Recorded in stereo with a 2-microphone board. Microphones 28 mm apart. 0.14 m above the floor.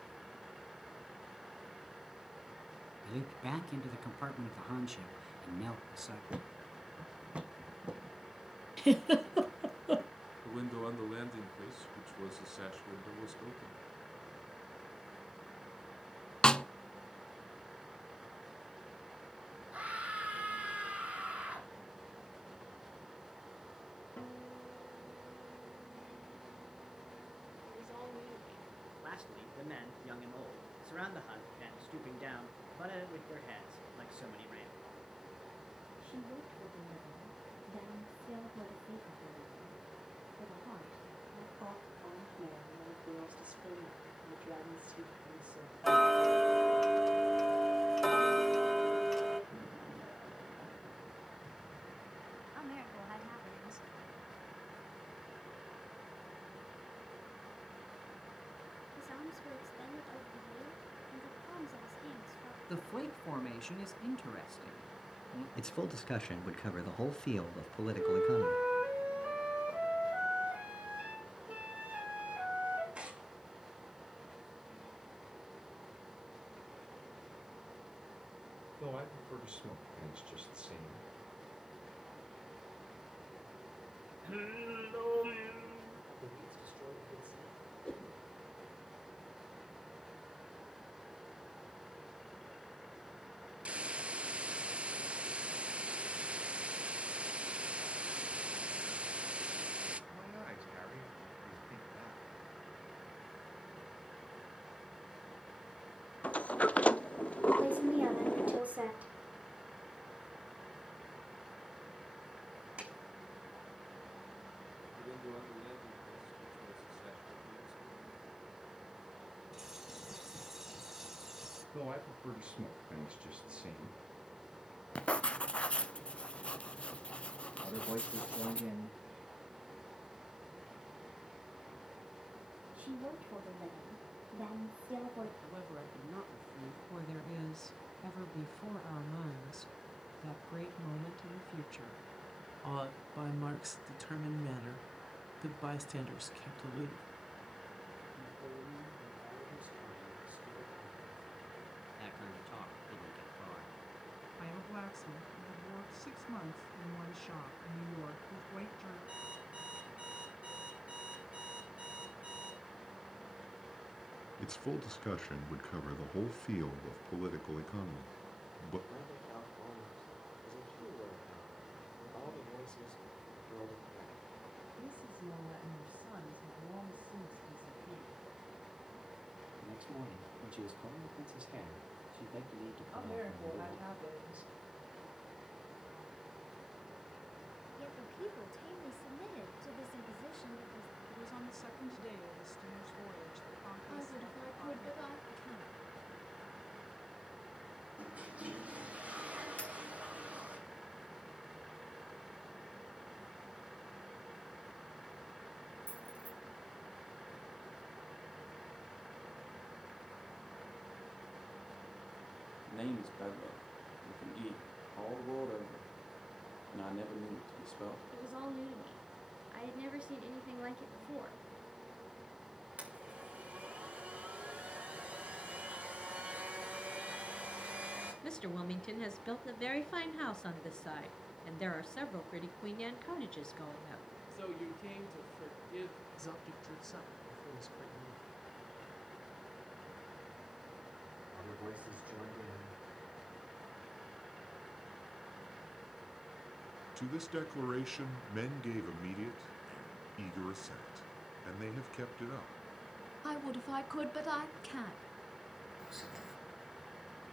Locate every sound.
3.0 s a man speaking: 10° right (ahead or behind), 1.6 m
6.3 s a thud: 50° right (ahead or behind), 1.6 m
8.8 s a giggle: 5° right (ahead or behind), 1.4 m
10.4 s a man speaking: 15° right (ahead or behind), 1.8 m
16.4 s a snare drum: 40° left (ahead or behind), 0.7 m
19.7 s a scream: 65° right (ahead or behind), 6 m
24.2 s a guitar: 80° left, 4 m
27.7 s a woman speaking: 30° right (ahead or behind), 4 m
29.0 s a man speaking: 35° right (ahead or behind), 2.5 m
36.0 s a woman speaking: 50° right (ahead or behind), 2.0 m
41.6 s a woman speaking: 70° right (ahead or behind), 5 m
45.8 s ticking: 5° left (ahead or behind), 1.3 m
49.5 s an explosion: 45° right (ahead or behind), 2 m
52.5 s a woman speaking: 30° right (ahead or behind), 1.3 m
59.0 s a woman speaking: centre (ahead or behind), 2.0 m
62.7 s a man speaking: 20° left (ahead or behind), 1.7 m
65.5 s a man speaking: 30° left (ahead or behind), 1.3 m
68.0 s a flute: 70° right (ahead or behind), 6 m
73.0 s tearing paper: 50° right (ahead or behind), 4.5 m
78.8 s a man speaking: 40° right (ahead or behind), 4.5 m
84.2 s singing: 80° right, 6 m
86.1 s a man speaking: 75° right (ahead or behind), 6 m
87.8 s a whoosh: 45° left (ahead or behind), 1.8 m
93.7 s a hiss: 50° right (ahead or behind), 0.6 m
100.1 s a man speaking: 55° right (ahead or behind), 3 m
106.2 s a sliding door: 70° left (ahead or behind), 0.6 m
107.6 s a woman speaking: 80° right, 6 m
112.8 s a clap: 55° right (ahead or behind), 6.5 m
115.0 s a man speaking: 25° right (ahead or behind), 3 m
119.5 s a bird: 15° right (ahead or behind), 3.5 m
121.7 s a man speaking: 45° right (ahead or behind), 3 m
125.0 s writing: 55° left (ahead or behind), 0.8 m
127.6 s a man speaking: 65° right (ahead or behind), 6 m
132.7 s a woman speaking: 70° right (ahead or behind), 5.5 m
135.4 s a woman speaking: 40° right (ahead or behind), 1.5 m
136.9 s a woman speaking: 20° left (ahead or behind), 1.3 m
142.6 s a woman speaking: centre (ahead or behind), 1.4 m
148.2 s a man speaking: 70° right (ahead or behind), 6 m
152.0 s a man speaking: 10° left (ahead or behind), 1.6 m
154.4 s a woman speaking: 15° left (ahead or behind), 1.4 m
159.1 s an alarm clock: 60° right (ahead or behind), 3.5 m
164.4 s a man speaking: 25° left (ahead or behind), 1.3 m
168.9 s a man speaking: 40° left (ahead or behind), 3.5 m
174.8 s a woman speaking: 75° right (ahead or behind), 6.5 m
179.6 s a man speaking: 50° right (ahead or behind), 5 m
182.9 s a woman speaking: 75° right (ahead or behind), 5.5 m
187.8 s a woman speaking: 15° left (ahead or behind), 2.5 m
191.1 s a woman speaking: 15° left (ahead or behind), 1.3 m
193.9 s a woman speaking: 25° left (ahead or behind), 2 m
198.0 s a toilet flushing: 70° right (ahead or behind), 5 m
199.6 s a dropped coin: 65° left (ahead or behind), 1.3 m
205.9 s keys jangling: 80° right, 5.5 m
212.7 s a man speaking: 30° left (ahead or behind), 4 m
218.1 s a woman speaking: 45° right (ahead or behind), 2.5 m
222.8 s a blender: 85° right, 5.5 m
228.2 s a woman speaking: 35° left (ahead or behind), 1.8 m
234.3 s a woman speaking: 20° left (ahead or behind), 2.5 m
236.2 s a man speaking: 20° left (ahead or behind), 1.7 m
241.3 s a man speaking: 65° right (ahead or behind), 7 m
247.0 s a man speaking: 10° right (ahead or behind), 1.1 m
253.2 s a woman speaking: 5° left (ahead or behind), 1.4 m
255.8 s whispering: 20° right (ahead or behind), 2.5 m